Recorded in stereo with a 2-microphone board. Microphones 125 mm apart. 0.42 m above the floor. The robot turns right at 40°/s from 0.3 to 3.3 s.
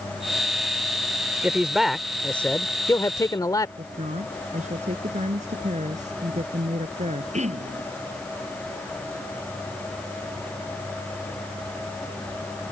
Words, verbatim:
If he's back, I said, he'll have taken the lat... If not, I shall take the diamonds to Paris and get them made up there.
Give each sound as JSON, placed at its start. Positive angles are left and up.
{"t": 1.4, "sound": "a man speaking", "azimuth_deg": -20}
{"t": 3.8, "sound": "a woman speaking", "side_deg": -70}
{"t": 7.3, "sound": "throat clearing", "side_deg": -70}